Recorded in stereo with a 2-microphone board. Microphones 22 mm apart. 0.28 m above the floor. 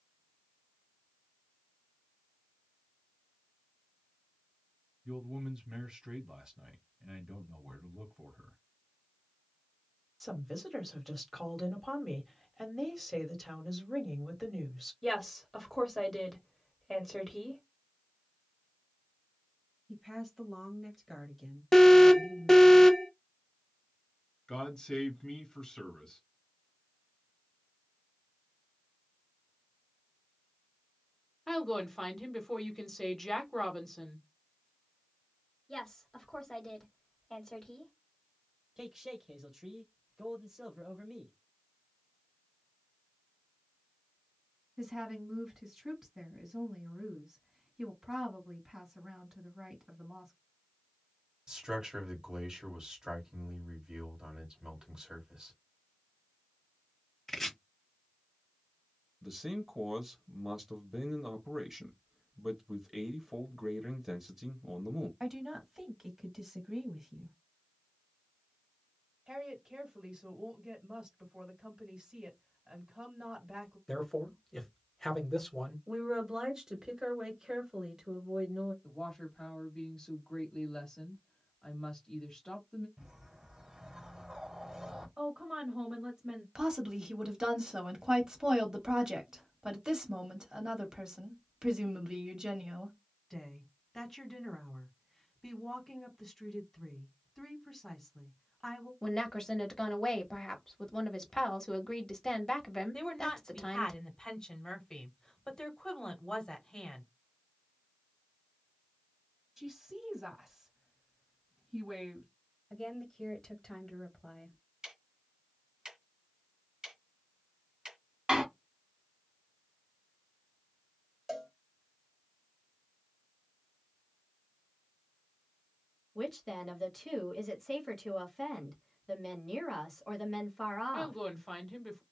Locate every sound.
5.0 s a man speaking: 45° right (ahead or behind), 1.9 m
10.2 s a woman speaking: 5° left (ahead or behind), 1.4 m
15.0 s a woman speaking: 15° left (ahead or behind), 1.4 m
19.9 s a woman speaking: centre (ahead or behind), 1.5 m
21.7 s an alarm: 20° left (ahead or behind), 0.6 m
24.5 s a man speaking: 35° left (ahead or behind), 1.8 m
31.5 s a woman speaking: 10° left (ahead or behind), 0.9 m
35.7 s a woman speaking: 20° left (ahead or behind), 1.5 m
38.8 s a man speaking: 25° right (ahead or behind), 1.2 m
44.8 s a woman speaking: 15° right (ahead or behind), 1.8 m
51.5 s a man speaking: 35° right (ahead or behind), 1.9 m
57.3 s chopping: 15° left (ahead or behind), 1.2 m
59.2 s a man speaking: 20° right (ahead or behind), 1.0 m
65.2 s a woman speaking: 5° right (ahead or behind), 1.3 m
69.3 s a woman speaking: 35° right (ahead or behind), 1.9 m
73.9 s a man speaking: 15° left (ahead or behind), 1.0 m
75.9 s a woman speaking: 30° right (ahead or behind), 1.1 m
78.8 s a woman speaking: 30° left (ahead or behind), 1.2 m
83.0 s a whoosh: 40° right (ahead or behind), 1.5 m
85.2 s a woman speaking: 30° right (ahead or behind), 1.0 m
86.5 s a woman speaking: 40° right (ahead or behind), 1.3 m
93.3 s a woman speaking: 10° left (ahead or behind), 1.6 m
99.0 s a woman speaking: 25° left (ahead or behind), 0.9 m
102.9 s a woman speaking: 35° left (ahead or behind), 1.3 m
109.6 s a woman speaking: 5° right (ahead or behind), 1.7 m
112.7 s a woman speaking: 30° left (ahead or behind), 1.6 m
114.8 s ticking: 40° right (ahead or behind), 2 m
118.3 s a door slam: 40° right (ahead or behind), 1.5 m
121.3 s a cowbell: 5° right (ahead or behind), 1.6 m
126.2 s a woman speaking: 10° left (ahead or behind), 1.1 m
130.9 s a woman speaking: 10° left (ahead or behind), 0.9 m